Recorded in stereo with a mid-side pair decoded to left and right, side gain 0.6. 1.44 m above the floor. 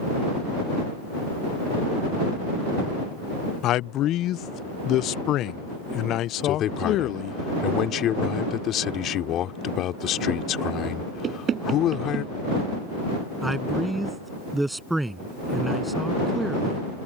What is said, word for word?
I breathed the spring, and I saw so they clearly. Parted. And when she arrived at the city, she walked about the streets crying, "Who will hire?" I breathed the spring, and I saw clearly.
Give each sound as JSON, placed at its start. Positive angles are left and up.
{"t": 3.6, "sound": "a man speaking", "azimuth_deg": 60}
{"t": 6.4, "sound": "a man speaking", "azimuth_deg": 55}
{"t": 11.2, "sound": "knocking", "azimuth_deg": -40}
{"t": 13.4, "sound": "a man speaking", "azimuth_deg": -10}